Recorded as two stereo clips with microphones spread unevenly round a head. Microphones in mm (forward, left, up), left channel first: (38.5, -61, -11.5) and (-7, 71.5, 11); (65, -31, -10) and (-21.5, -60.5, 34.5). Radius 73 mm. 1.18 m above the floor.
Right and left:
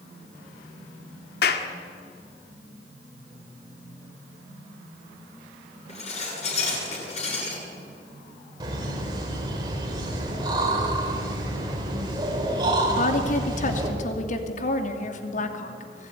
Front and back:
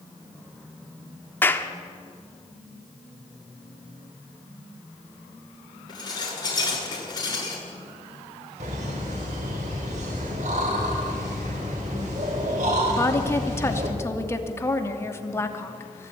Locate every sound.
1.4 s a clap: 55° right, 1.8 m
5.9 s dishes clattering: 25° right, 9.5 m
8.6 s laughter: 175° left, 5.5 m
12.9 s a woman speaking: 40° right, 2.5 m